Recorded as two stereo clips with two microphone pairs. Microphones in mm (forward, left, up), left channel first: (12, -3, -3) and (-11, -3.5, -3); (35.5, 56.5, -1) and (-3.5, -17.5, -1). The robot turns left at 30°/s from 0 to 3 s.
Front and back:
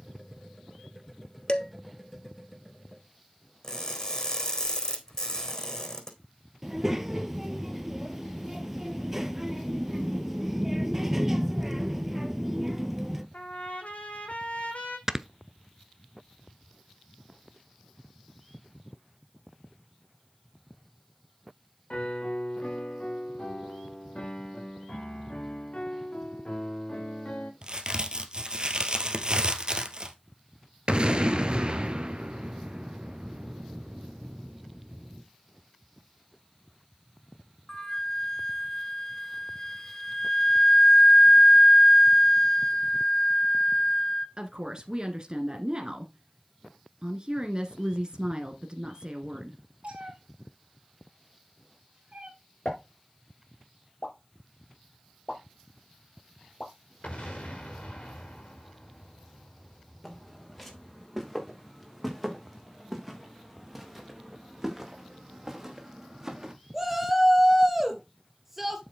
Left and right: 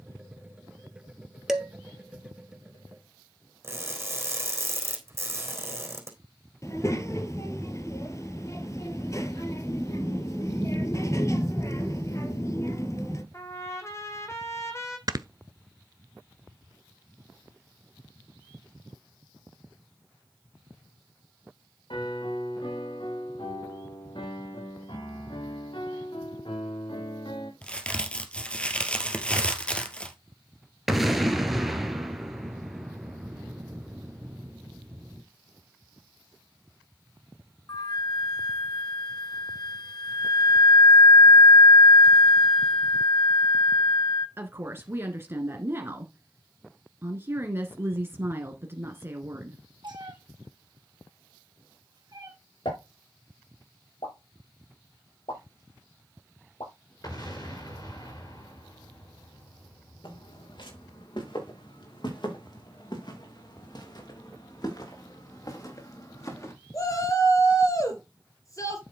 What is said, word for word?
Of course, we understand that now. On hearing this, Lizzie smiled, but did not say a word.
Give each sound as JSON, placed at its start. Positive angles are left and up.
{"t": 1.5, "sound": "dishes clattering", "azimuth_deg": -30, "distance_m": 1.7}
{"t": 3.6, "sound": "crushing", "azimuth_deg": -60, "distance_m": 4.0}
{"t": 6.6, "sound": "a child speaking", "azimuth_deg": 110, "distance_m": 1.4}
{"t": 13.3, "sound": "a trumpet", "azimuth_deg": 10, "distance_m": 2.0}
{"t": 15.1, "sound": "snoring", "azimuth_deg": -115, "distance_m": 0.6}
{"t": 21.9, "sound": "a piano", "azimuth_deg": 45, "distance_m": 2.5}
{"t": 27.6, "sound": "a crack", "azimuth_deg": 135, "distance_m": 1.7}
{"t": 30.9, "sound": "an explosion", "azimuth_deg": 155, "distance_m": 1.8}
{"t": 37.7, "sound": "a flute", "azimuth_deg": 60, "distance_m": 0.9}
{"t": 44.4, "sound": "a woman speaking", "azimuth_deg": -160, "distance_m": 1.6}
{"t": 49.8, "sound": "a cat meowing", "azimuth_deg": -145, "distance_m": 3.0}
{"t": 52.6, "sound": "a pop", "azimuth_deg": 55, "distance_m": 5.0}
{"t": 57.0, "sound": "an explosion", "azimuth_deg": 25, "distance_m": 6.0}
{"t": 60.0, "sound": "footsteps", "azimuth_deg": 80, "distance_m": 6.0}
{"t": 66.7, "sound": "a shout", "azimuth_deg": 100, "distance_m": 2.5}